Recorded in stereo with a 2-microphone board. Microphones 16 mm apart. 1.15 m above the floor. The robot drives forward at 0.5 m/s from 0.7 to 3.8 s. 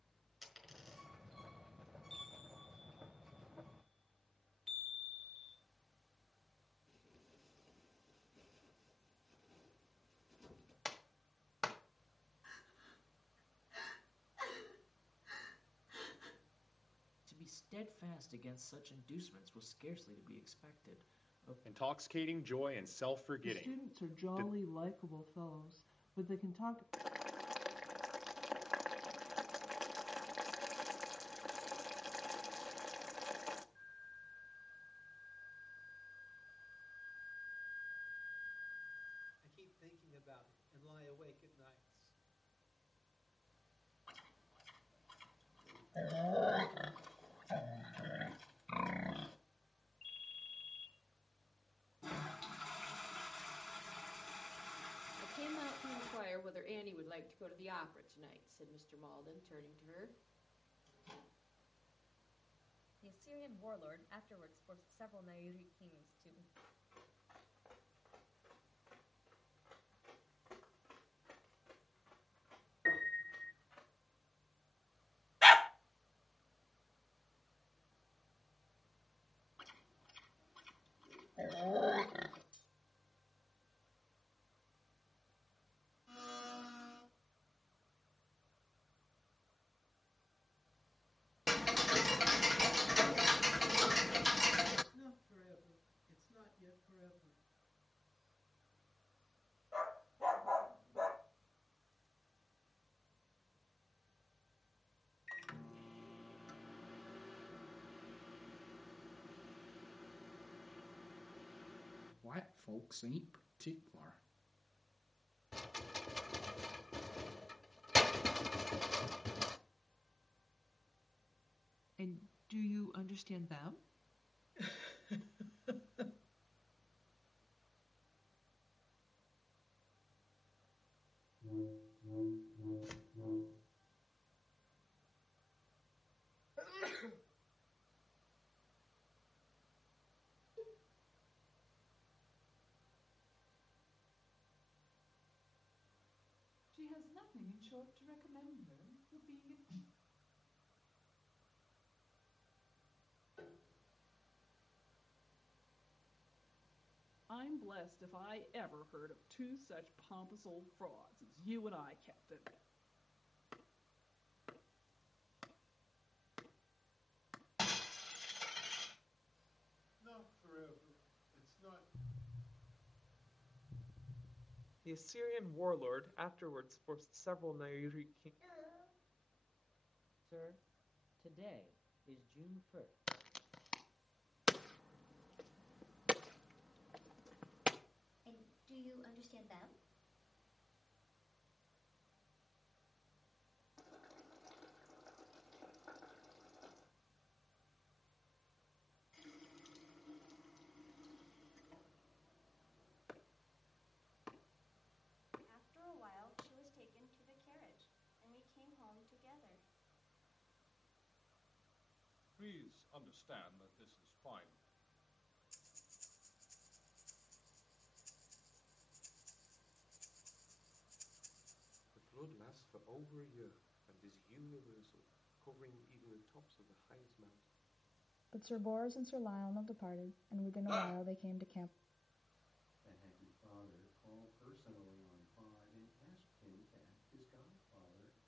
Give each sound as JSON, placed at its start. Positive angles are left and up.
{"t": 0.4, "sound": "a dropped coin", "side_deg": -10, "distance_m": 4.5}
{"t": 2.1, "sound": "a chime", "side_deg": -5, "distance_m": 4.5}
{"t": 6.9, "sound": "crumpling", "side_deg": -55, "distance_m": 9.0}
{"t": 10.8, "sound": "a clap", "side_deg": 35, "distance_m": 1.8}
{"t": 12.4, "sound": "crying", "side_deg": -35, "distance_m": 9.5}
{"t": 17.3, "sound": "a man speaking", "side_deg": 40, "distance_m": 2.0}
{"t": 21.6, "sound": "a man speaking", "side_deg": 5, "distance_m": 0.7}
{"t": 23.4, "sound": "a woman speaking", "side_deg": 60, "distance_m": 0.9}
{"t": 26.9, "sound": "boiling", "side_deg": -20, "distance_m": 0.8}
{"t": 33.8, "sound": "a flute", "side_deg": -25, "distance_m": 2.5}
{"t": 39.4, "sound": "a man speaking", "side_deg": 15, "distance_m": 2.5}
{"t": 44.1, "sound": "chewing", "side_deg": 35, "distance_m": 1.6}
{"t": 50.0, "sound": "a ringtone", "side_deg": 20, "distance_m": 3.0}
{"t": 52.0, "sound": "a toilet flushing", "side_deg": 10, "distance_m": 1.6}
{"t": 55.2, "sound": "a woman speaking", "side_deg": -20, "distance_m": 2.0}
{"t": 60.9, "sound": "a microwave", "side_deg": -50, "distance_m": 7.0}
{"t": 63.0, "sound": "a woman speaking", "side_deg": 45, "distance_m": 1.0}
{"t": 66.5, "sound": "running footsteps", "side_deg": -55, "distance_m": 5.0}
{"t": 72.8, "sound": "a piano", "side_deg": 40, "distance_m": 3.0}
{"t": 75.4, "sound": "a dog barking", "side_deg": 20, "distance_m": 0.6}
{"t": 79.6, "sound": "chewing", "side_deg": -65, "distance_m": 1.0}
{"t": 82.5, "sound": "cutlery clinking", "side_deg": -70, "distance_m": 1.6}
{"t": 86.1, "sound": "a blender", "side_deg": -65, "distance_m": 3.0}
{"t": 91.5, "sound": "ticking", "side_deg": -45, "distance_m": 0.5}
{"t": 94.9, "sound": "a man speaking", "side_deg": -55, "distance_m": 9.0}
{"t": 99.7, "sound": "a dog barking", "side_deg": -45, "distance_m": 9.0}
{"t": 105.3, "sound": "a microwave", "side_deg": 10, "distance_m": 1.3}
{"t": 112.2, "sound": "a man speaking", "side_deg": 50, "distance_m": 1.4}
{"t": 115.5, "sound": "a rattle", "side_deg": -15, "distance_m": 0.8}
{"t": 122.0, "sound": "a woman speaking", "side_deg": 50, "distance_m": 0.9}
{"t": 124.6, "sound": "a giggle", "side_deg": 45, "distance_m": 0.9}
{"t": 131.4, "sound": "a whoosh", "side_deg": 35, "distance_m": 3.5}
{"t": 132.8, "sound": "tearing paper", "side_deg": 35, "distance_m": 0.7}
{"t": 136.6, "sound": "a sneeze", "side_deg": -65, "distance_m": 1.5}
{"t": 140.6, "sound": "a cowbell", "side_deg": -40, "distance_m": 6.5}
{"t": 146.7, "sound": "a woman speaking", "side_deg": -35, "distance_m": 2.5}
{"t": 149.7, "sound": "a snare drum", "side_deg": -45, "distance_m": 5.5}
{"t": 153.4, "sound": "a piano", "side_deg": -15, "distance_m": 2.5}
{"t": 157.3, "sound": "a woman speaking", "side_deg": -55, "distance_m": 0.6}
{"t": 162.5, "sound": "chopping", "side_deg": -25, "distance_m": 0.9}
{"t": 167.6, "sound": "breaking glass", "side_deg": 35, "distance_m": 2.0}
{"t": 170.0, "sound": "a man speaking", "side_deg": -35, "distance_m": 6.0}
{"t": 171.9, "sound": "an explosion", "side_deg": 35, "distance_m": 0.6}
{"t": 174.8, "sound": "a woman speaking", "side_deg": -15, "distance_m": 0.7}
{"t": 178.4, "sound": "a child speaking", "side_deg": -35, "distance_m": 3.0}
{"t": 180.2, "sound": "a man speaking", "side_deg": -35, "distance_m": 0.6}
{"t": 183.1, "sound": "a crack", "side_deg": 60, "distance_m": 0.7}
{"t": 184.5, "sound": "hammering", "side_deg": -65, "distance_m": 0.6}
{"t": 188.2, "sound": "a woman speaking", "side_deg": -30, "distance_m": 5.0}
{"t": 193.8, "sound": "boiling", "side_deg": -25, "distance_m": 8.5}
{"t": 199.1, "sound": "a running tap", "side_deg": 40, "distance_m": 3.5}
{"t": 203.1, "sound": "chopping", "side_deg": -40, "distance_m": 1.3}
{"t": 205.5, "sound": "a woman speaking", "side_deg": 25, "distance_m": 3.0}
{"t": 212.4, "sound": "a man speaking", "side_deg": 35, "distance_m": 1.4}
{"t": 215.5, "sound": "breathing", "side_deg": 15, "distance_m": 0.7}
{"t": 221.9, "sound": "a man speaking", "side_deg": 20, "distance_m": 1.4}
{"t": 228.3, "sound": "a woman speaking", "side_deg": 75, "distance_m": 0.6}
{"t": 230.7, "sound": "a shout", "side_deg": -25, "distance_m": 2.5}
{"t": 232.8, "sound": "a man speaking", "side_deg": -40, "distance_m": 7.5}